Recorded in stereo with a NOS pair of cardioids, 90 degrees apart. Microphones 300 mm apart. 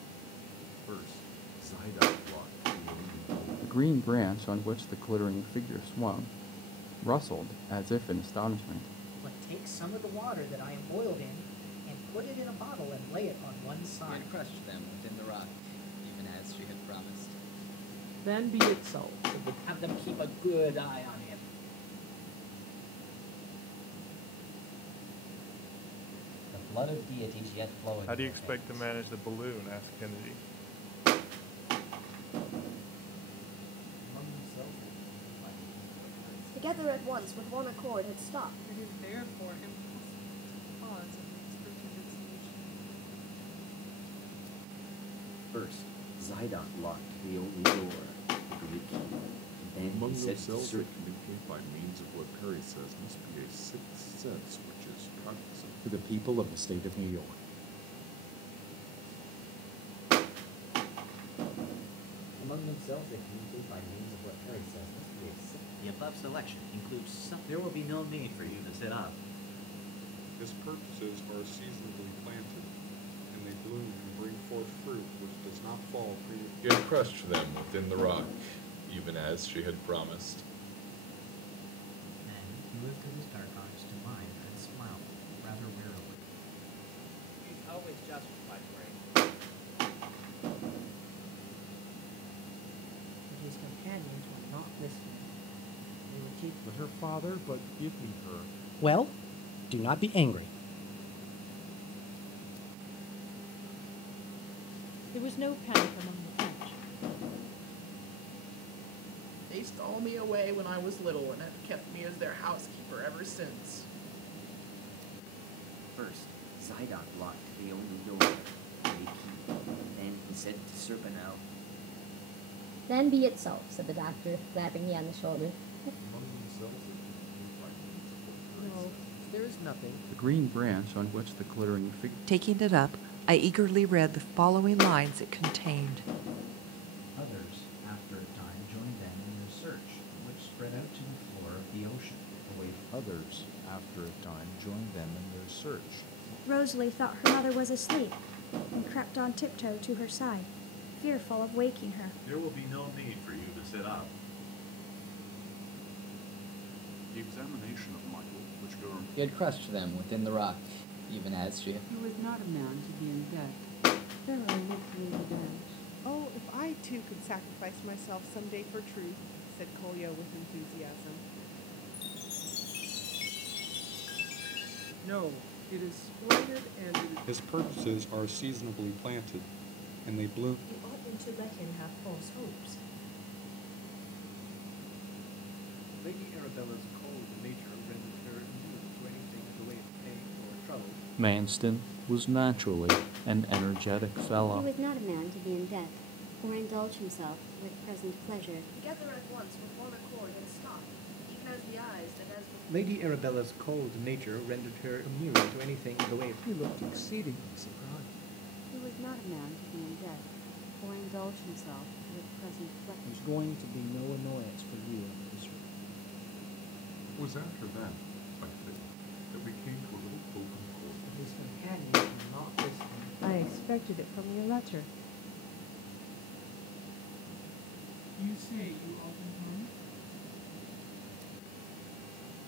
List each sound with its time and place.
0.9 s a man speaking: 55° left, 2.0 m
3.6 s a man speaking: 15° left, 0.7 m
9.2 s a man speaking: 65° left, 3 m
14.1 s a man speaking: 40° left, 1.3 m
18.2 s a woman speaking: 50° right, 0.7 m
19.7 s a man speaking: 30° left, 2 m
26.5 s a man speaking: 20° left, 3 m
28.1 s a man speaking: 5° left, 0.5 m
34.0 s a man speaking: 65° left, 5 m
36.5 s a woman speaking: 15° right, 1.2 m
38.7 s a woman speaking: 35° left, 3 m
45.5 s a man speaking: 20° left, 2 m
49.9 s a man speaking: 55° right, 1.2 m
55.9 s a man speaking: 15° right, 1.2 m
62.4 s a man speaking: 40° left, 4.5 m
65.8 s a man speaking: 50° left, 1.7 m
67.5 s a man speaking: 55° left, 2.5 m
70.4 s a man speaking: 40° right, 1.8 m
76.6 s a man speaking: 45° right, 1.8 m
82.2 s a man speaking: 70° right, 2 m
87.4 s a woman speaking: 30° left, 2.5 m
93.3 s a woman speaking: 50° right, 1.3 m
96.7 s a man speaking: 15° left, 0.6 m
98.8 s a man speaking: 20° left, 0.5 m
105.1 s a woman speaking: 25° left, 0.6 m
109.5 s a man speaking: 45° right, 1.8 m
116.0 s a man speaking: 70° right, 1.6 m
122.9 s a woman speaking: 35° right, 0.8 m
126.0 s a man speaking: 70° left, 4 m
128.6 s a man speaking: 55° left, 0.6 m
130.1 s a man speaking: 50° right, 0.8 m
132.3 s a woman speaking: 55° right, 0.5 m
137.2 s a man speaking: 65° left, 3 m
142.9 s a man speaking: 15° left, 0.6 m
146.5 s a woman speaking: 45° left, 0.8 m
152.2 s a man speaking: 45° left, 2.5 m
157.1 s a man speaking: straight ahead, 1.8 m
159.2 s a man speaking: 15° right, 1.2 m
161.9 s a woman speaking: 60° right, 1.7 m
164.3 s a woman speaking: 40° left, 1.2 m
166.1 s a woman speaking: 25° left, 0.7 m
171.9 s a chime: 65° left, 0.7 m
175.0 s a woman speaking: 45° right, 1.0 m
177.3 s a man speaking: 25° right, 1.0 m
180.7 s a woman speaking: 25° left, 3.5 m
186.0 s a man speaking: 40° left, 2.5 m
191.2 s a man speaking: 15° right, 0.6 m
194.5 s a woman speaking: 25° right, 1.5 m
198.8 s a woman speaking: 45° left, 2.5 m
202.7 s a man speaking: 35° right, 1.3 m
206.4 s a woman speaking: 10° left, 0.7 m
208.7 s a woman speaking: 10° left, 1.3 m
213.1 s a man speaking: 30° left, 0.5 m
217.1 s a man speaking: 55° left, 3 m
221.1 s a woman speaking: 65° left, 2 m
223.2 s a woman speaking: 65° left, 0.6 m
228.2 s a woman speaking: 40° left, 6.5 m